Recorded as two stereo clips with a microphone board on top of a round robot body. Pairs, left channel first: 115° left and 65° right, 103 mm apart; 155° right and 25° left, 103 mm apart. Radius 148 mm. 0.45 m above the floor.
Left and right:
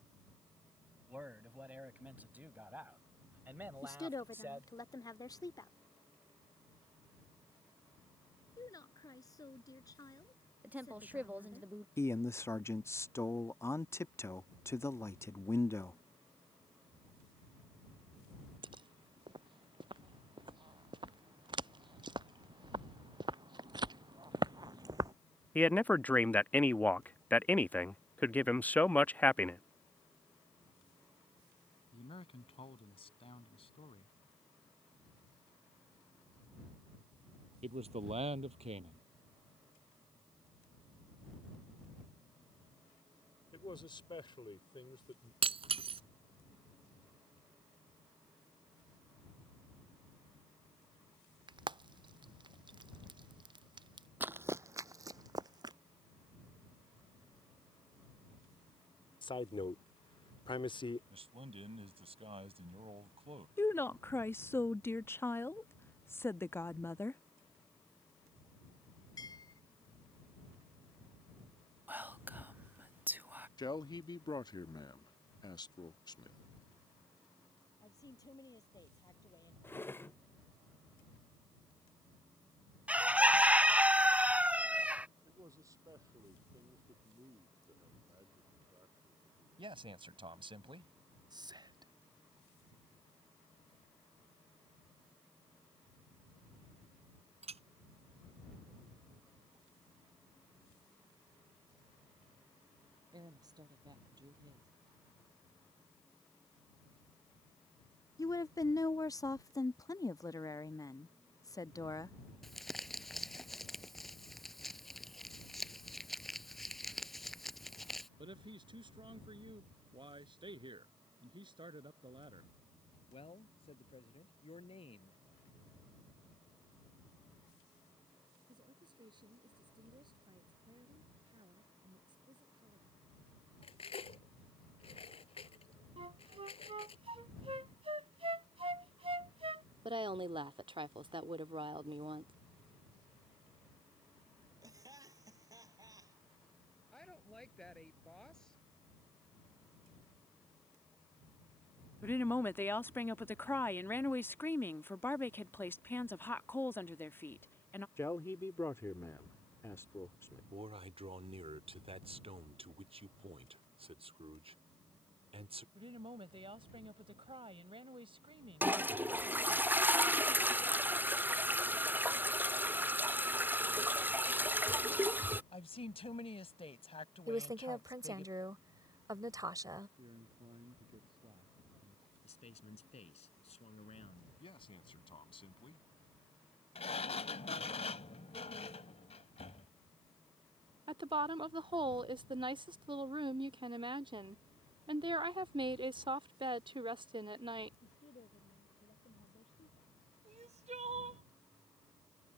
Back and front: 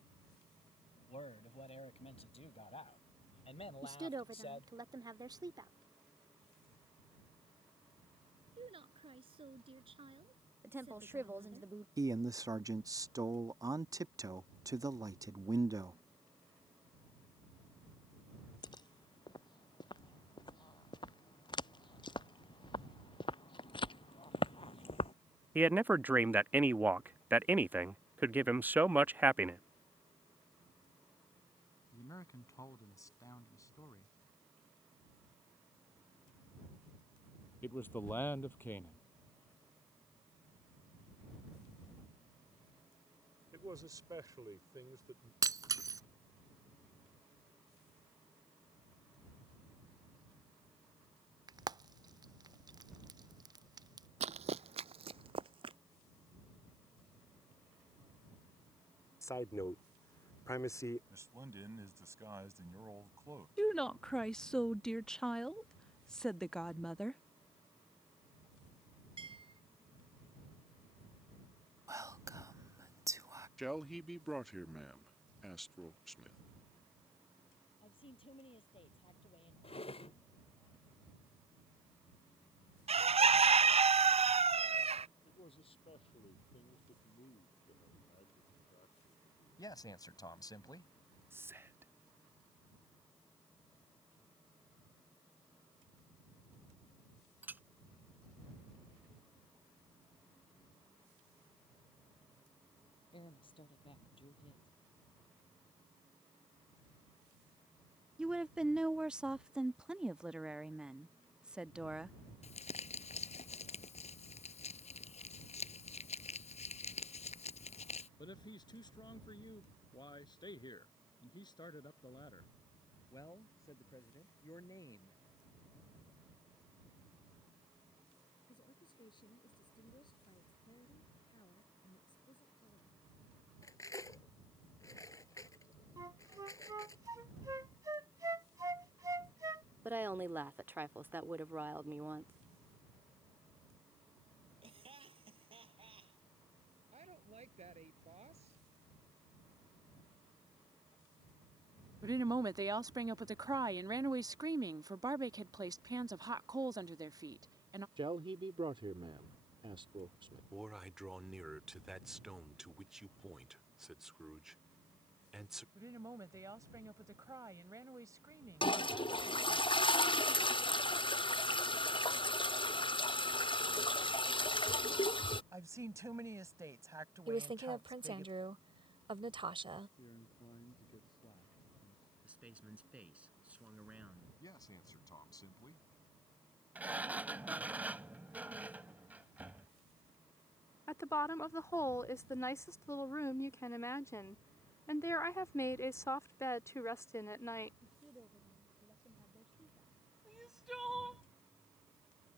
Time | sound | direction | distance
1.1 | a man speaking | 145° right | ?
3.8 | a woman speaking | 65° left | ?
8.6 | a woman speaking | 55° left | ?
10.6 | a woman speaking | 15° right | ?
12.0 | a man speaking | 60° left | ?
18.6 | footsteps | 110° right | ?
25.6 | a man speaking | 65° left | ?
31.9 | a man speaking | 145° left | ?
37.6 | a man speaking | 85° right | ?
43.5 | a man speaking | 75° left | ?
45.4 | breaking glass | 35° right | ?
51.5 | frying | 25° right | ?
54.2 | running footsteps | 5° left | ?
59.2 | a man speaking | 145° left | ?
61.1 | a man speaking | 40° right | ?
63.6 | a woman speaking | 130° left | ?
69.2 | a bell | 60° left | ?
71.9 | whispering | 10° right | ?
73.6 | a man speaking | 115° left | ?
77.8 | a woman speaking | 170° left | ?
79.6 | a drawer | straight behind | ?
82.9 | a bird | 10° left | ?
85.2 | a man speaking | 125° right | ?
89.6 | a man speaking | 105° right | ?
91.3 | whispering | 40° right | ?
97.4 | a clink | 50° right | ?
103.1 | a woman speaking | 120° right | ?
108.2 | a woman speaking | 100° left | ?
112.4 | crumpling | 160° right | ?
118.2 | a man speaking | 110° right | ?
123.1 | a man speaking | 145° left | ?
128.5 | a woman speaking | 115° right | ?
133.6 | cutlery clinking | 145° left | ?
136.0 | a flute | 35° right | ?
139.8 | a woman speaking | 45° right | ?
144.6 | laughter | 10° right | ?
146.9 | a woman speaking | 30° left | ?
152.0 | a woman speaking | 55° left | ?
158.0 | a man speaking | 50° left | ?
160.5 | a man speaking | 65° right | ?
165.8 | a woman speaking | 35° right | ?
168.6 | a toilet flushing | 135° right | ?
175.5 | a woman speaking | 85° left | ?
177.3 | a woman speaking | 15° right | ?
180.0 | a man speaking | 110° right | ?
182.2 | a man speaking | 100° left | ?
184.4 | a man speaking | 150° left | ?
186.8 | a sliding door | 100° left | ?
190.9 | a woman speaking | 95° right | ?
197.8 | a woman speaking | 105° left | ?
200.2 | crying | 65° right | ?